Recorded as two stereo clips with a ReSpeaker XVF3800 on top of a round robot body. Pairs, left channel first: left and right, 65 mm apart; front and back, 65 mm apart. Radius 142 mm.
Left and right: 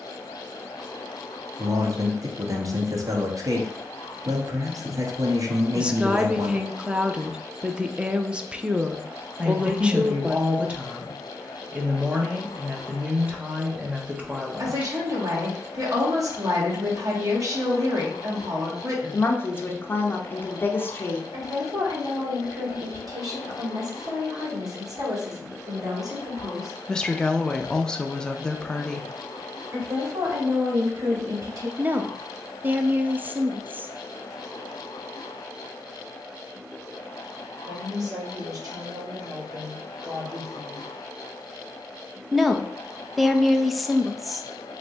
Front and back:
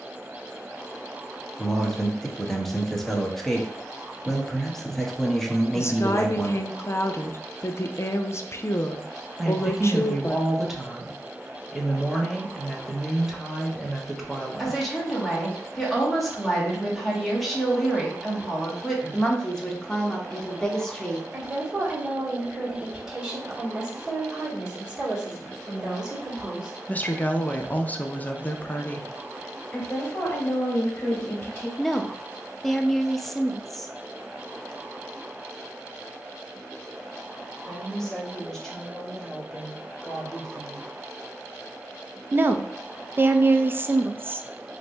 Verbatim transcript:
The law has been thick with them since this fellow escaped. Well, perhaps his explanation The may be the sky right one. became clouded, but the air was pure, I am although thinking of chilled you by all the time, in the morning and at the noontide and at the twilight. As I turned away, they almost collided with Hideyoshi O'Leary and Paula Quinton. Monkeys would climb up into the biggest tree. And therefore I now incur the imputation of unnecessary hardness and stoicism from those who compose. Mister Galloway also was of their party. And therefore I know I incur the imputation. No, they are merely symbols. When he said he was turning on the helping, godly thing. No, they are merely symbols.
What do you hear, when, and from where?
1.6 s a man speaking: 85° right, 1.0 m
5.8 s a woman speaking: 20° right, 0.6 m
9.4 s a woman speaking: 100° right, 1.1 m
14.6 s a woman speaking: 90° right, 1.6 m
19.1 s a woman speaking: 70° left, 0.9 m
21.3 s a woman speaking: 105° right, 2 m
26.9 s a woman speaking: 25° left, 0.6 m
29.7 s a woman speaking: 65° right, 2 m
31.8 s a woman speaking: 85° right, 0.6 m
37.6 s a woman speaking: 80° right, 1.9 m
42.3 s a woman speaking: straight behind, 0.5 m